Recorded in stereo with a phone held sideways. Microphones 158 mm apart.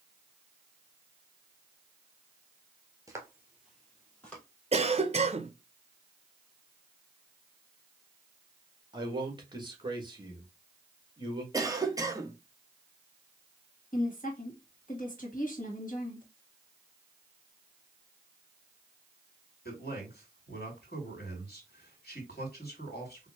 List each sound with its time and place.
3.1 s footsteps: 20° right (ahead or behind), 1.0 m; by 4.4 s 10° left (ahead or behind), 1.9 m
4.7 s a cough: 40° right (ahead or behind), 0.6 m
8.9 s a man speaking: 30° right (ahead or behind), 1.5 m
11.5 s a cough: 25° right (ahead or behind), 0.9 m
13.9 s a woman speaking: 55° left (ahead or behind), 1.8 m
19.6 s a man speaking: 80° left, 2 m